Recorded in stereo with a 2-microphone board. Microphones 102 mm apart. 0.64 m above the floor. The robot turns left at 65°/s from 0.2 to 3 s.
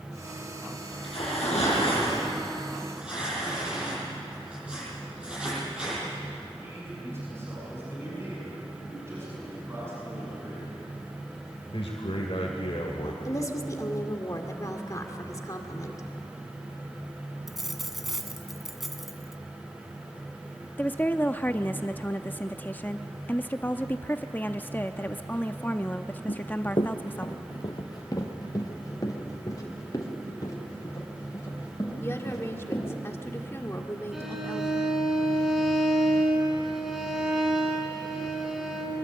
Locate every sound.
0.9 s tearing paper: 55° left (ahead or behind), 9.5 m; by 6.0 s 10° right (ahead or behind), 9.5 m
6.6 s a man speaking: 25° right (ahead or behind), 7 m
11.7 s a man speaking: 55° left (ahead or behind), 2.5 m
13.2 s a woman speaking: 35° left (ahead or behind), 2 m
17.5 s a dropped coin: 5° right (ahead or behind), 1.4 m
20.8 s a woman speaking: 15° left (ahead or behind), 0.6 m
26.3 s running footsteps: 55° left (ahead or behind), 1.4 m; by 32.9 s 30° left (ahead or behind), 7 m
32.0 s a woman speaking: 25° left (ahead or behind), 1.6 m
34.1 s a violin: centre (ahead or behind), 4.5 m